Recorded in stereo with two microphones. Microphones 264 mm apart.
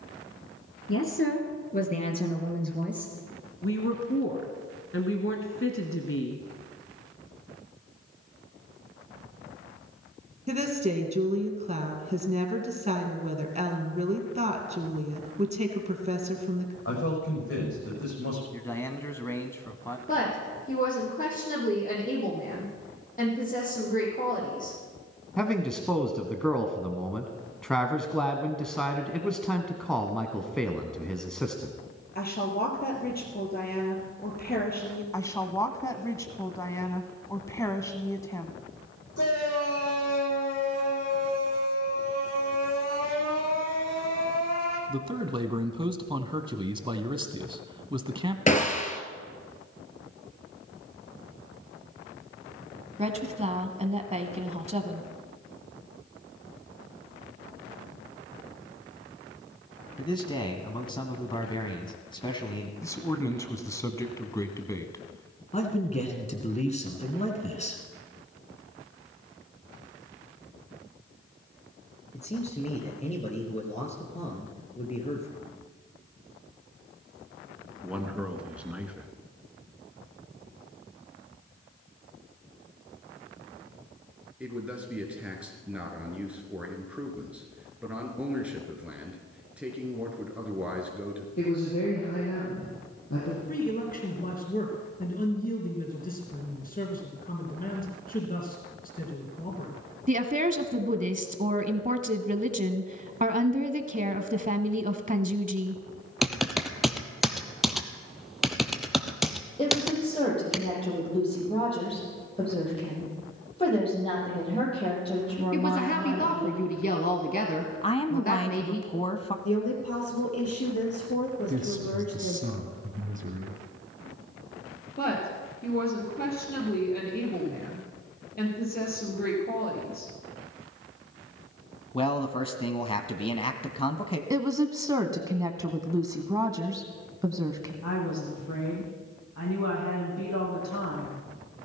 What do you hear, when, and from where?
0.9 s a woman speaking: 55° left (ahead or behind), 3 m; by 3.1 s 10° right (ahead or behind), 3 m
3.6 s a woman speaking: 50° left (ahead or behind), 1.6 m
10.5 s a woman speaking: 25° right (ahead or behind), 2 m
16.9 s a man speaking: 60° left (ahead or behind), 7 m
18.5 s a man speaking: 10° left (ahead or behind), 1.4 m
20.1 s a woman speaking: 30° left (ahead or behind), 7 m
25.4 s a man speaking: centre (ahead or behind), 1.2 m
32.1 s a woman speaking: 35° left (ahead or behind), 3.5 m
35.1 s a woman speaking: 10° left (ahead or behind), 1.3 m
39.2 s a shout: 65° left (ahead or behind), 8.5 m
44.9 s a man speaking: 20° right (ahead or behind), 1.1 m
48.5 s a gunshot: 30° left (ahead or behind), 1.3 m
53.0 s a woman speaking: 25° right (ahead or behind), 1.5 m
60.0 s a man speaking: 20° left (ahead or behind), 1.7 m
62.8 s a man speaking: 10° left (ahead or behind), 1.2 m
65.5 s a man speaking: 25° left (ahead or behind), 2 m
72.1 s a man speaking: 25° left (ahead or behind), 3 m
77.8 s a man speaking: 5° right (ahead or behind), 2.0 m
84.4 s a man speaking: 5° right (ahead or behind), 3 m
91.4 s a man speaking: 70° left (ahead or behind), 5.5 m
93.5 s a man speaking: 35° left (ahead or behind), 2.5 m
100.1 s a woman speaking: 30° right (ahead or behind), 1.1 m
106.2 s typing on a keyboard: centre (ahead or behind), 1.0 m
109.6 s a woman speaking: 20° left (ahead or behind), 7.5 m
115.5 s a woman speaking: 35° left (ahead or behind), 1.2 m
117.8 s a woman speaking: 25° left (ahead or behind), 1.0 m
119.5 s a woman speaking: 65° left (ahead or behind), 3.5 m
121.5 s a man speaking: 30° right (ahead or behind), 3 m
125.0 s a woman speaking: 35° left (ahead or behind), 5 m
131.9 s a man speaking: 20° left (ahead or behind), 1.1 m
134.3 s a woman speaking: 15° right (ahead or behind), 1.0 m
137.8 s a woman speaking: 80° left, 7.5 m